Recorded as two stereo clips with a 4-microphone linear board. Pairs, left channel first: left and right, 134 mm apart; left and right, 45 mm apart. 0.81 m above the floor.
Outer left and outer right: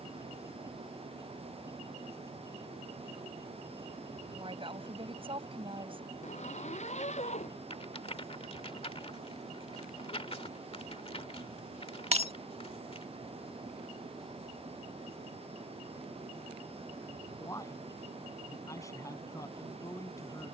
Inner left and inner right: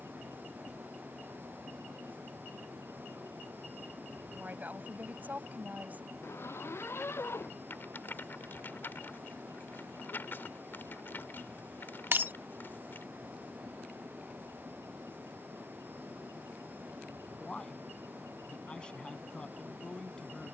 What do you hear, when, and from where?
4.3 s a woman speaking: 45° right (ahead or behind)
6.2 s a zipper: 60° left (ahead or behind)
7.7 s a rattle: 50° left (ahead or behind)
12.1 s breaking glass: 50° right (ahead or behind)
17.4 s a man speaking: 25° left (ahead or behind)